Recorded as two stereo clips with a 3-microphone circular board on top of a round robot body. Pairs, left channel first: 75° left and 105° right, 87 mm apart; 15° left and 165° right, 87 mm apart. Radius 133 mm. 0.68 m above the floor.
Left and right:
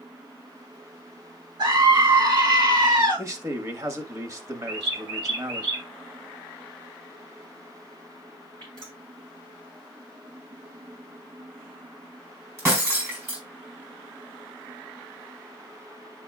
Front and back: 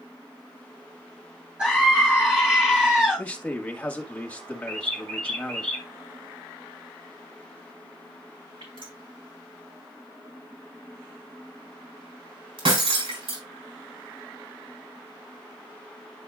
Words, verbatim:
This theory has at least the merit of originality.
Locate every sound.
1.6 s a scream: 90° right, 3 m
3.2 s a man speaking: 60° right, 1.7 m
4.7 s a bird: 70° right, 1.9 m
8.6 s dripping: 145° right, 4 m
12.6 s breaking glass: 165° right, 4 m